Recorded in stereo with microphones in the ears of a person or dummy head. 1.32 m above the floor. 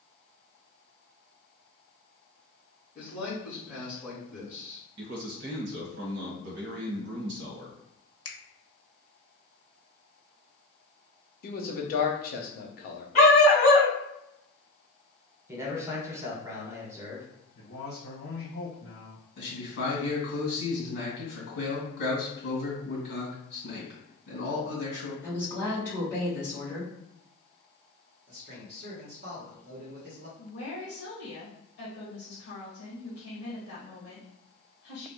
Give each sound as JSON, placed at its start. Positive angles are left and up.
{"t": 3.0, "sound": "a man speaking", "side_deg": 15, "distance_m": 1.9}
{"t": 5.0, "sound": "a man speaking", "side_deg": -65, "distance_m": 1.0}
{"t": 8.2, "sound": "a finger snap", "side_deg": 25, "distance_m": 0.7}
{"t": 11.4, "sound": "a man speaking", "side_deg": 45, "distance_m": 0.7}
{"t": 13.2, "sound": "a dog barking", "side_deg": 50, "distance_m": 2.0}
{"t": 15.5, "sound": "a man speaking", "side_deg": -15, "distance_m": 1.0}
{"t": 17.6, "sound": "a man speaking", "side_deg": 70, "distance_m": 1.2}
{"t": 19.4, "sound": "a man speaking", "side_deg": 65, "distance_m": 1.9}
{"t": 25.2, "sound": "a woman speaking", "side_deg": 15, "distance_m": 1.6}
{"t": 28.3, "sound": "a man speaking", "side_deg": -55, "distance_m": 1.2}
{"t": 30.4, "sound": "a woman speaking", "side_deg": 60, "distance_m": 1.3}